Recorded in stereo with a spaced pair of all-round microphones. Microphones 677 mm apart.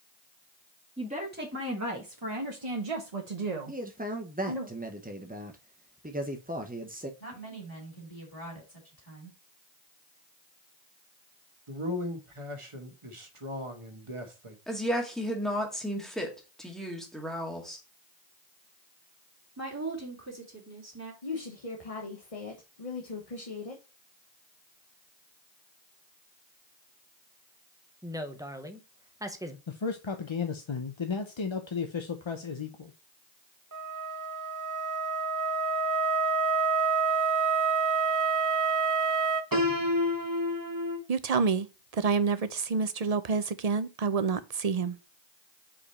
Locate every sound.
1.0 s a woman speaking: 10° right (ahead or behind), 1.6 m; by 4.7 s 65° right (ahead or behind), 1.5 m
3.7 s a man speaking: 15° right (ahead or behind), 0.7 m
7.2 s a woman speaking: 55° left (ahead or behind), 3.5 m
11.7 s a man speaking: 45° right (ahead or behind), 1.5 m
14.7 s a woman speaking: centre (ahead or behind), 2.0 m
19.6 s a woman speaking: 25° right (ahead or behind), 2.5 m
21.2 s a woman speaking: 55° left (ahead or behind), 1.2 m
28.0 s a woman speaking: 5° right (ahead or behind), 0.9 m
29.7 s a man speaking: 45° left (ahead or behind), 0.7 m
33.7 s a flute: 30° right (ahead or behind), 0.8 m
39.5 s a piano: 30° right (ahead or behind), 1.3 m
41.1 s a woman speaking: 65° right (ahead or behind), 0.7 m